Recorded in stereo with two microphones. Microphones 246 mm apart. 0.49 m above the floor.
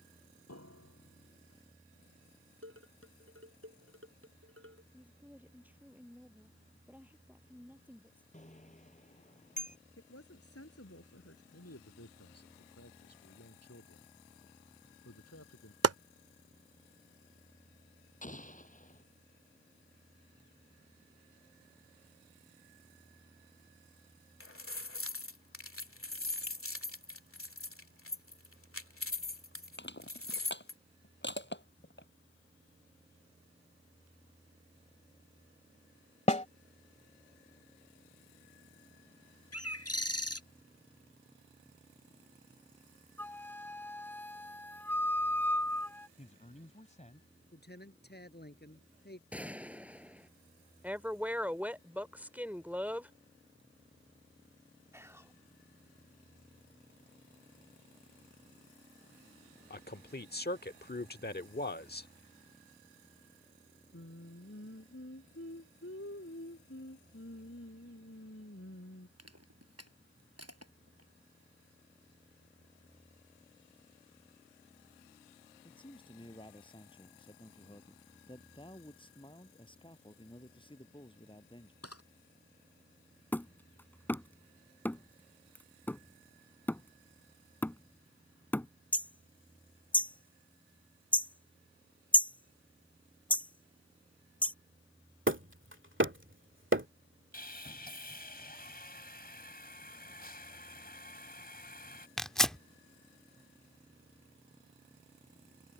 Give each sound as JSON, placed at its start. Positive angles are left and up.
{"t": 0.5, "sound": "a piano", "side_deg": 85}
{"t": 2.6, "sound": "dishes clattering", "side_deg": -60}
{"t": 4.9, "sound": "a woman speaking", "side_deg": -5}
{"t": 8.3, "sound": "a bicycle bell", "side_deg": 30}
{"t": 10.0, "sound": "a woman speaking", "side_deg": 70}
{"t": 11.5, "sound": "a man speaking", "side_deg": 80}
{"t": 15.8, "sound": "chopping", "side_deg": -75}
{"t": 18.2, "sound": "an explosion", "side_deg": 30}
{"t": 24.4, "sound": "keys jangling", "side_deg": 60}
{"t": 29.8, "sound": "crushing", "side_deg": 45}
{"t": 36.3, "sound": "a snare drum", "side_deg": 25}
{"t": 39.5, "sound": "a bird", "side_deg": 75}
{"t": 43.2, "sound": "a flute", "side_deg": 10}
{"t": 46.2, "sound": "a man speaking", "side_deg": 30}
{"t": 47.5, "sound": "a man speaking", "side_deg": 40}
{"t": 49.3, "sound": "a gunshot", "side_deg": -5}
{"t": 50.8, "sound": "a woman speaking", "side_deg": -5}
{"t": 54.9, "sound": "whispering", "side_deg": -10}
{"t": 59.7, "sound": "a man speaking", "side_deg": 40}
{"t": 63.9, "sound": "singing", "side_deg": 60}
{"t": 69.2, "sound": "crushing", "side_deg": -85}
{"t": 75.7, "sound": "a man speaking", "side_deg": 20}
{"t": 81.8, "sound": "a camera shutter", "side_deg": 70}
{"t": 83.3, "sound": "hammering", "side_deg": 10}
{"t": 88.9, "sound": "hammering", "side_deg": 5}
{"t": 95.3, "sound": "hammering", "side_deg": -55}
{"t": 97.3, "sound": "sawing", "side_deg": 40}
{"t": 102.2, "sound": "tearing paper", "side_deg": 0}